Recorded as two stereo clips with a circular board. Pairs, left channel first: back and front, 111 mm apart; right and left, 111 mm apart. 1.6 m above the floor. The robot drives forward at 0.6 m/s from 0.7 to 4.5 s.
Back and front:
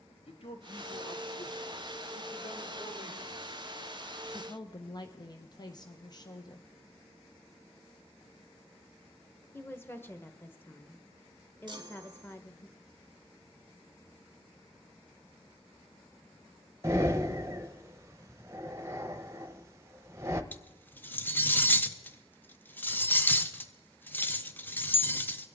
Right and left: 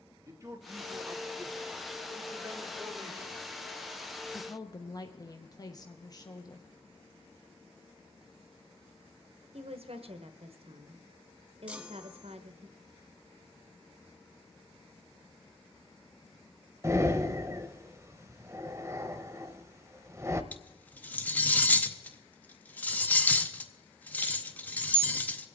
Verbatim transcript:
Your people are She held them lightly in place on her shoulder. He was wretched at this time, ill satisfied with his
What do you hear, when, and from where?
0.3 s a man speaking: 150° left, 2 m; by 3.5 s 165° left, 3.5 m
4.3 s a woman speaking: 130° right, 0.8 m; by 6.7 s 135° right, 0.9 m
9.5 s a woman speaking: 110° left, 1.2 m
11.7 s a chime: 10° left, 1.0 m
16.8 s breathing: 45° left, 0.8 m
20.5 s cutlery clinking: 140° right, 0.7 m